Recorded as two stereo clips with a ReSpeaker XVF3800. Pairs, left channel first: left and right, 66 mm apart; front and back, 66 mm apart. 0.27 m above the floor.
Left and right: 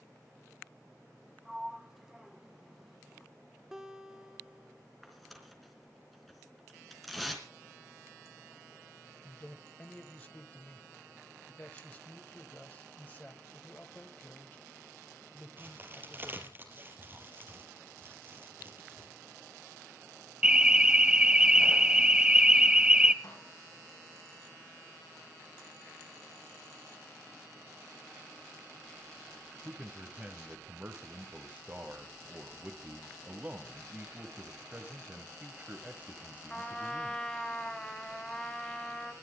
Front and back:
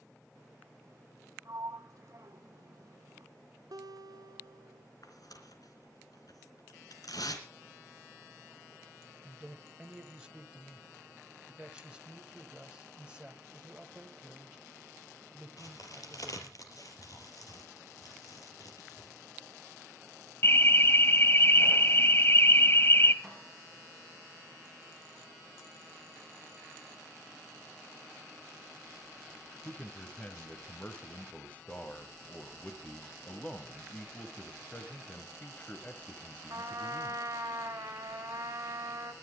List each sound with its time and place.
1.4 s a sliding door: 175° right, 1.2 m
3.7 s a guitar: 170° right, 1.6 m
5.0 s tearing paper: straight ahead, 3.5 m
9.2 s a man speaking: 120° left, 1.1 m
15.6 s a crack: 30° right, 3 m
20.4 s an alarm: 20° right, 0.9 m
23.2 s a snare drum: 85° left, 9 m
29.6 s a man speaking: 50° right, 1.4 m
36.5 s a trumpet: 165° left, 2.5 m